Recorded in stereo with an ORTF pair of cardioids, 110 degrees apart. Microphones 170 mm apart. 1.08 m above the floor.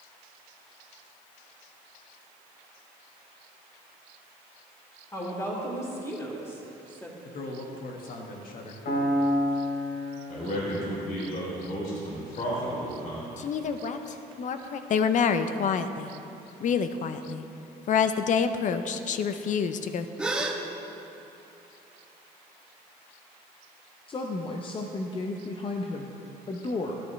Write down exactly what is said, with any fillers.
How about the mosquitoes? Said the girl looked toward Sandra and shuddered. I reckon it would be about most unprofitable, huh? She neither wept nor pricked. They were married quietly, really quietly, for as the day approached, she refused to go. Suddenly, something gave behind him, a door.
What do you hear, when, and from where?
5.1 s a woman speaking: 20° left, 3 m; by 7.2 s 10° left, 1.7 m
7.2 s a man speaking: 60° left, 1.5 m
8.8 s a piano: 60° left, 2 m
10.3 s a man speaking: 60° left, 3.5 m
13.4 s a woman speaking: 50° left, 0.7 m
14.9 s a woman speaking: 55° left, 0.6 m
20.2 s a gasp: 5° right, 1.0 m
24.1 s a woman speaking: 30° left, 0.7 m